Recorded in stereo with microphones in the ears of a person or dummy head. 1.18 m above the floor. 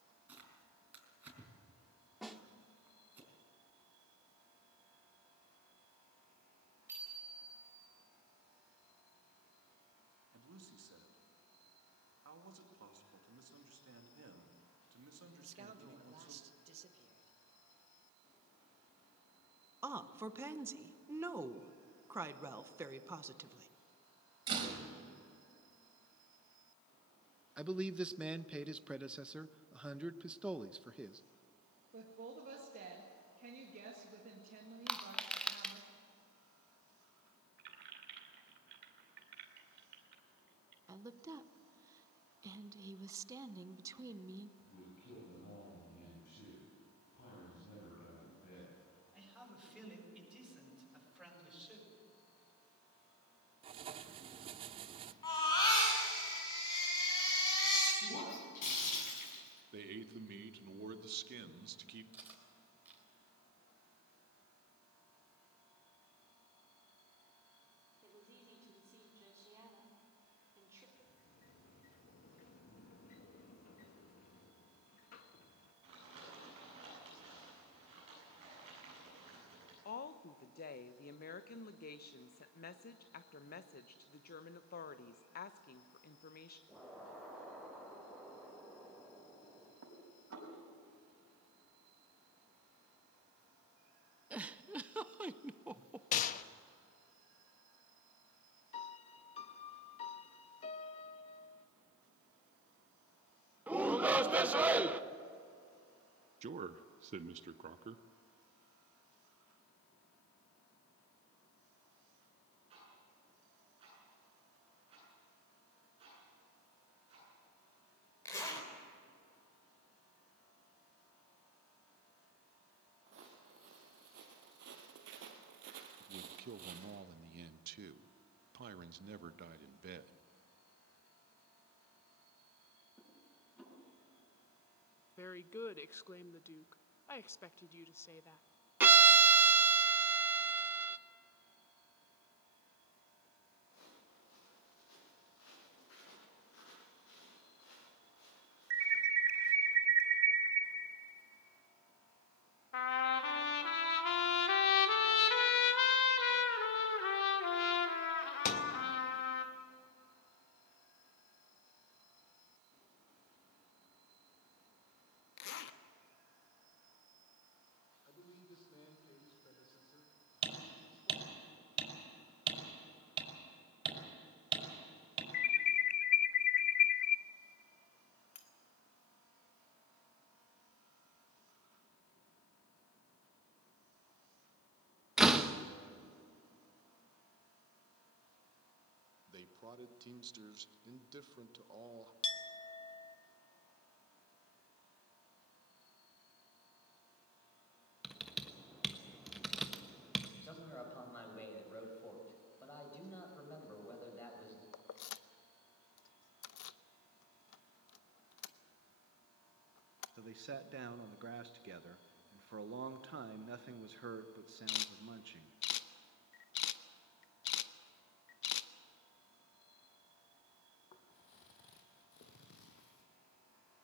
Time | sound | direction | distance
0.3 | tearing paper | 10° right (ahead or behind) | 4.5 m
2.2 | a snare drum | centre (ahead or behind) | 1.3 m
6.9 | a bicycle bell | 15° right (ahead or behind) | 4.5 m
10.3 | a man speaking | 75° right (ahead or behind) | 2.5 m
15.4 | a man speaking | 35° right (ahead or behind) | 1.4 m
19.8 | a woman speaking | 15° right (ahead or behind) | 0.9 m
24.5 | a door slam | 25° right (ahead or behind) | 4.5 m
27.6 | a man speaking | 5° right (ahead or behind) | 0.6 m
31.9 | a woman speaking | 45° right (ahead or behind) | 2 m
34.9 | crushing | centre (ahead or behind) | 0.9 m
37.6 | keys jangling | 60° right (ahead or behind) | 2.5 m
40.9 | a woman speaking | 15° right (ahead or behind) | 0.8 m
44.6 | a man speaking | 50° left (ahead or behind) | 6.5 m
49.1 | a man speaking | centre (ahead or behind) | 8 m
53.6 | writing | 35° right (ahead or behind) | 1.0 m
55.2 | a baby crying | 25° left (ahead or behind) | 4.5 m
58.0 | breaking glass | 50° left (ahead or behind) | 6.5 m
59.7 | a man speaking | 55° right (ahead or behind) | 1.7 m
62.1 | cutlery clinking | 10° right (ahead or behind) | 4 m
68.0 | a woman speaking | 15° right (ahead or behind) | 3.5 m
71.0 | a sliding door | 45° left (ahead or behind) | 1.2 m
75.8 | crumpling | 35° right (ahead or behind) | 8 m
79.8 | a woman speaking | 45° left (ahead or behind) | 1.0 m
86.7 | an explosion | centre (ahead or behind) | 5 m
89.8 | dishes clattering | 85° right | 5 m
94.3 | a giggle | 5° right (ahead or behind) | 0.5 m
96.1 | a gunshot | 50° left (ahead or behind) | 1.0 m
98.7 | a piano | 35° left (ahead or behind) | 1.0 m
103.7 | a shout | 5° right (ahead or behind) | 0.8 m
106.4 | a man speaking | 35° right (ahead or behind) | 0.5 m
112.7 | ticking | 35° right (ahead or behind) | 9 m
118.2 | a zipper | 20° left (ahead or behind) | 4.5 m
123.1 | footsteps | 35° right (ahead or behind) | 2.5 m
126.0 | a man speaking | 55° right (ahead or behind) | 0.8 m
133.0 | dishes clattering | 5° left (ahead or behind) | 8.5 m
135.2 | a woman speaking | 15° left (ahead or behind) | 0.5 m
138.8 | a violin | 10° right (ahead or behind) | 0.6 m
143.7 | footsteps | 75° left (ahead or behind) | 8 m
148.7 | an alarm | 85° right | 5 m
152.7 | a trumpet | 70° left (ahead or behind) | 1.6 m
158.4 | a thud | 50° left (ahead or behind) | 1.7 m
165.4 | a zipper | 70° left (ahead or behind) | 1.0 m
168.1 | a man speaking | 25° left (ahead or behind) | 3 m
170.4 | hammering | 30° right (ahead or behind) | 5 m
175.3 | an alarm | 45° left (ahead or behind) | 0.6 m
178.3 | cutlery clinking | 30° left (ahead or behind) | 0.9 m
185.2 | a door slam | 5° right (ahead or behind) | 1.0 m
189.3 | a man speaking | 25° right (ahead or behind) | 0.9 m
192.2 | a clink | 30° left (ahead or behind) | 1.1 m
198.0 | typing on a keyboard | centre (ahead or behind) | 1.1 m
200.4 | a man speaking | 15° left (ahead or behind) | 5 m
204.7 | keys jangling | 80° left | 0.6 m
210.2 | a man speaking | 55° right (ahead or behind) | 0.9 m
214.7 | a camera shutter | 70° left (ahead or behind) | 0.7 m
220.9 | footsteps | 35° left (ahead or behind) | 1.7 m